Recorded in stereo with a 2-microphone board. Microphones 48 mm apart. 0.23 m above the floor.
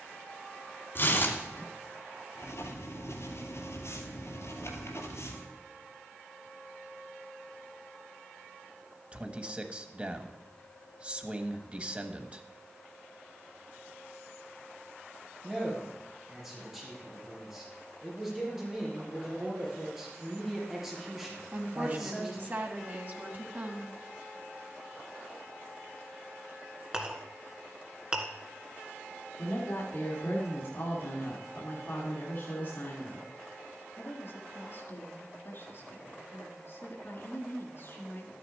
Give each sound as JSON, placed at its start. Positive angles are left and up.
{"t": 0.9, "sound": "tearing paper", "side_deg": 50, "distance_m": 1.8}
{"t": 2.4, "sound": "writing", "side_deg": 70, "distance_m": 2.0}
{"t": 9.1, "sound": "a man speaking", "side_deg": -25, "distance_m": 1.0}
{"t": 15.4, "sound": "a man speaking", "side_deg": -10, "distance_m": 4.5}
{"t": 21.5, "sound": "a woman speaking", "side_deg": -40, "distance_m": 1.9}
{"t": 26.9, "sound": "a clink", "side_deg": -20, "distance_m": 1.5}
{"t": 29.4, "sound": "a woman speaking", "side_deg": 50, "distance_m": 2.0}
{"t": 34.0, "sound": "a woman speaking", "side_deg": 50, "distance_m": 4.0}